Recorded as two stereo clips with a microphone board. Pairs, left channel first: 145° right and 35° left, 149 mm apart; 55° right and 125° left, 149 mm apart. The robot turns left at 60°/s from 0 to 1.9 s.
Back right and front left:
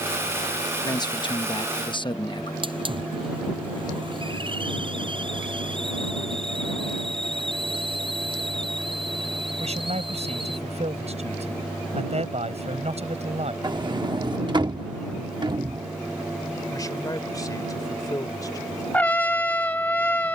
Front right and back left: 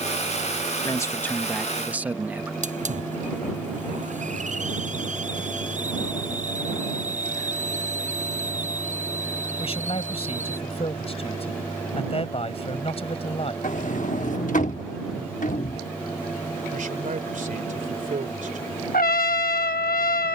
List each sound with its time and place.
0.8 s a man speaking: 100° right; by 2.5 s 165° right
2.6 s a hiss: 90° left
9.6 s a man speaking: 10° right
13.6 s a sliding door: 25° right
16.7 s a man speaking: 150° left
18.9 s a trumpet: 65° right